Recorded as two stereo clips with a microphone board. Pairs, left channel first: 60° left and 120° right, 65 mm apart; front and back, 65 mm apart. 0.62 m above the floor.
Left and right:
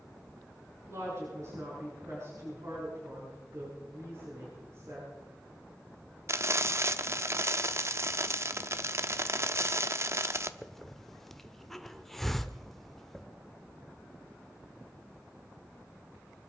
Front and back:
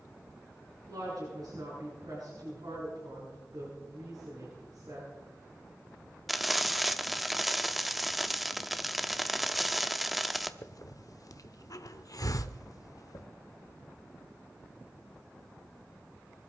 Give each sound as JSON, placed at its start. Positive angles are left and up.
{"t": 0.9, "sound": "a woman speaking", "azimuth_deg": -160, "distance_m": 8.0}
{"t": 6.3, "sound": "frying", "azimuth_deg": -90, "distance_m": 0.7}
{"t": 10.6, "sound": "a hiss", "azimuth_deg": -25, "distance_m": 0.7}